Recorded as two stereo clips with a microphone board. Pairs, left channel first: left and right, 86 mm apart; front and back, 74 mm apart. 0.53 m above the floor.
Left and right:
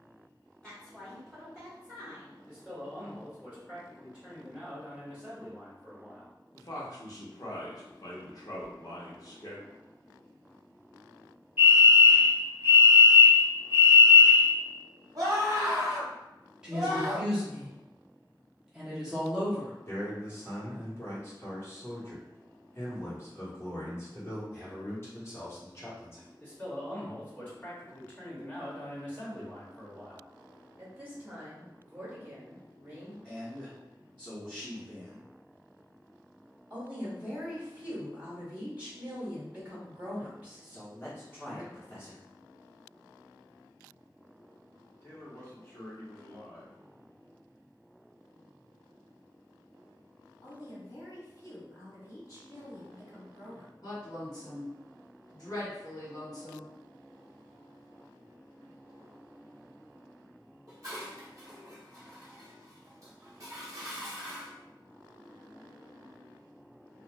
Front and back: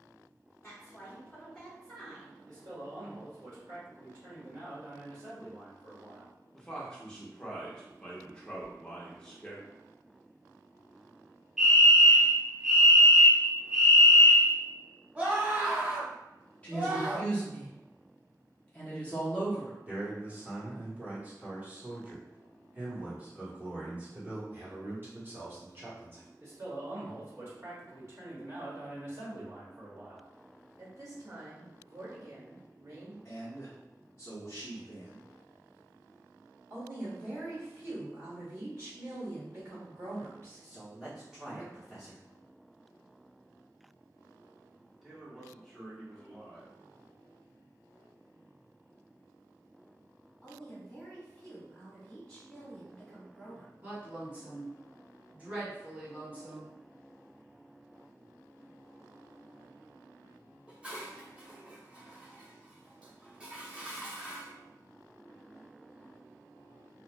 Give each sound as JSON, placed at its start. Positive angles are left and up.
{"t": 0.6, "sound": "a woman speaking", "azimuth_deg": 10, "distance_m": 1.4}
{"t": 2.5, "sound": "a man speaking", "azimuth_deg": 180, "distance_m": 1.5}
{"t": 6.5, "sound": "a man speaking", "azimuth_deg": 75, "distance_m": 0.9}
{"t": 8.6, "sound": "a whoosh", "azimuth_deg": -55, "distance_m": 1.2}
{"t": 11.6, "sound": "a fire alarm", "azimuth_deg": -115, "distance_m": 2.0}
{"t": 15.2, "sound": "a scream", "azimuth_deg": -120, "distance_m": 1.4}
{"t": 16.6, "sound": "a woman speaking", "azimuth_deg": -30, "distance_m": 0.9}
{"t": 19.9, "sound": "a man speaking", "azimuth_deg": 125, "distance_m": 1.3}
{"t": 24.5, "sound": "a man speaking", "azimuth_deg": 135, "distance_m": 1.3}
{"t": 26.4, "sound": "a man speaking", "azimuth_deg": 160, "distance_m": 1.9}
{"t": 30.8, "sound": "a woman speaking", "azimuth_deg": -150, "distance_m": 1.6}
{"t": 33.2, "sound": "a man speaking", "azimuth_deg": -20, "distance_m": 0.8}
{"t": 36.7, "sound": "a woman speaking", "azimuth_deg": -150, "distance_m": 2.0}
{"t": 40.6, "sound": "a man speaking", "azimuth_deg": 105, "distance_m": 0.9}
{"t": 45.0, "sound": "a man speaking", "azimuth_deg": 95, "distance_m": 1.5}
{"t": 50.4, "sound": "a woman speaking", "azimuth_deg": 75, "distance_m": 1.9}
{"t": 53.8, "sound": "a woman speaking", "azimuth_deg": 115, "distance_m": 1.4}
{"t": 60.7, "sound": "dishes clattering", "azimuth_deg": -115, "distance_m": 0.8}